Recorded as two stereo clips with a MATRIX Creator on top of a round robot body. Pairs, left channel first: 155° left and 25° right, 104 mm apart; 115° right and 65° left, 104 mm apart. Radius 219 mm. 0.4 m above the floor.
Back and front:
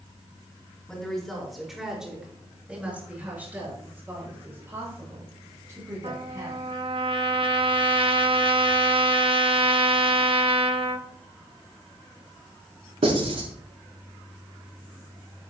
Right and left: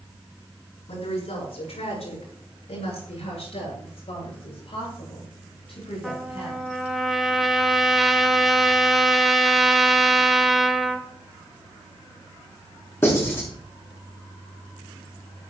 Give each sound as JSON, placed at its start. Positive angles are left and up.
{"t": 0.9, "sound": "a woman speaking", "azimuth_deg": -120, "distance_m": 7.0}
{"t": 6.0, "sound": "a trumpet", "azimuth_deg": -20, "distance_m": 1.9}
{"t": 13.0, "sound": "writing", "azimuth_deg": -45, "distance_m": 6.5}